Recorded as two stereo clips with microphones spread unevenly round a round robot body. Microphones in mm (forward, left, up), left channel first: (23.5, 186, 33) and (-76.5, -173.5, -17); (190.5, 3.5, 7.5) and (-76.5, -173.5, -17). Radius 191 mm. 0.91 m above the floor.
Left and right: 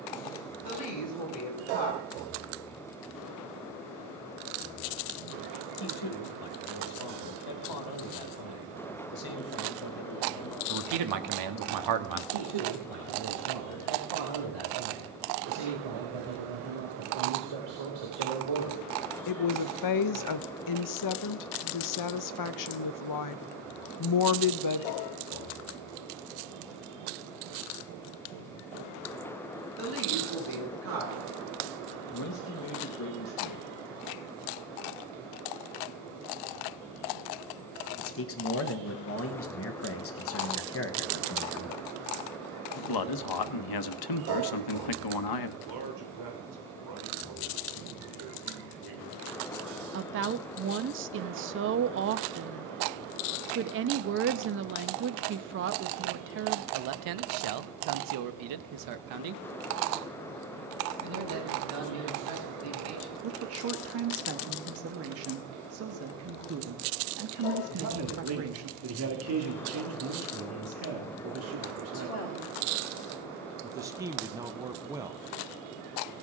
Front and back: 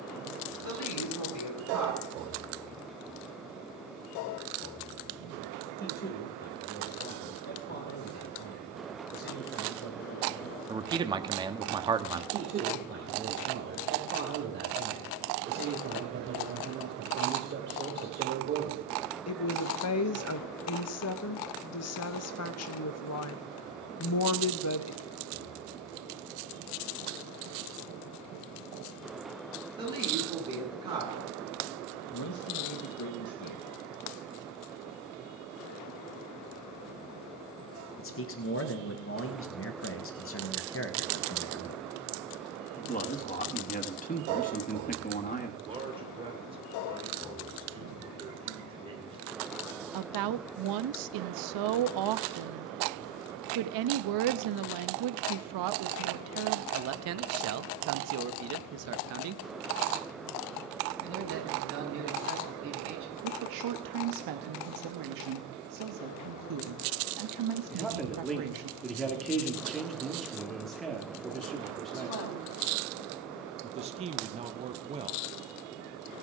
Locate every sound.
0.6 s a woman speaking: 5° left, 4 m
5.8 s a man speaking: 95° left, 1.3 m
10.7 s a man speaking: 70° right, 1.3 m
12.3 s a man speaking: 95° right, 4 m
19.3 s a woman speaking: 55° left, 0.6 m
29.8 s a woman speaking: 70° right, 8.5 m
32.1 s a man speaking: 30° left, 1.3 m
38.0 s a man speaking: 35° left, 1.0 m
42.8 s a man speaking: 105° left, 0.9 m
45.6 s a man speaking: 75° right, 3.5 m
49.9 s a woman speaking: 160° right, 0.7 m
56.7 s a man speaking: 115° right, 0.7 m
61.0 s a man speaking: 100° right, 5.5 m
63.2 s a woman speaking: 150° right, 1.2 m
67.7 s a man speaking: 55° right, 1.7 m
71.9 s a woman speaking: 20° left, 3 m
73.6 s a man speaking: 155° right, 0.8 m